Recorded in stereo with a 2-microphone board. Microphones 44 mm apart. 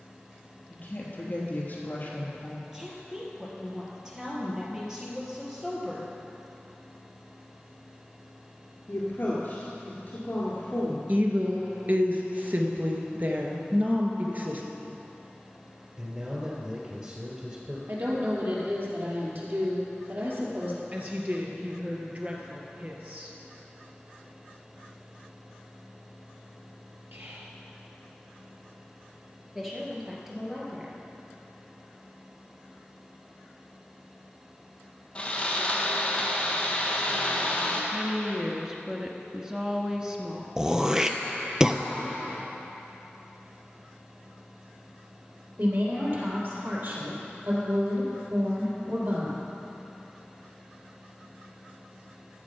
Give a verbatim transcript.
You can't forget the expression, I can't think what you want to tell me that makes you look so sober. The approach took on a form. Evil is simply there, non-existent. And now that Nick has served his purpose... I don't know what it is that I am to do, but I suppose... As he did, he heard a dreadful hiss. Fisher went back to the library. Many years, but it was always small. We made our tops heart-shaped, of wood, horn, or bone.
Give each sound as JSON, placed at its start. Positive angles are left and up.
{"t": 0.7, "sound": "a woman speaking", "side_deg": 35, "distance_m": 3.0}
{"t": 2.7, "sound": "a woman speaking", "side_deg": -15, "distance_m": 2.5}
{"t": 8.9, "sound": "a woman speaking", "side_deg": 45, "distance_m": 1.8}
{"t": 11.1, "sound": "a woman speaking", "side_deg": -45, "distance_m": 1.5}
{"t": 16.0, "sound": "a man speaking", "side_deg": -30, "distance_m": 1.7}
{"t": 17.9, "sound": "a woman speaking", "side_deg": -55, "distance_m": 2.5}
{"t": 20.9, "sound": "a woman speaking", "side_deg": -35, "distance_m": 1.9}
{"t": 27.1, "sound": "whispering", "side_deg": -55, "distance_m": 2.0}
{"t": 29.6, "sound": "a woman speaking", "side_deg": -10, "distance_m": 2.5}
{"t": 35.1, "sound": "sawing", "side_deg": 25, "distance_m": 1.6}
{"t": 37.9, "sound": "a woman speaking", "side_deg": -15, "distance_m": 1.1}
{"t": 40.6, "sound": "throat clearing", "side_deg": -15, "distance_m": 0.6}
{"t": 45.6, "sound": "a woman speaking", "side_deg": -55, "distance_m": 3.5}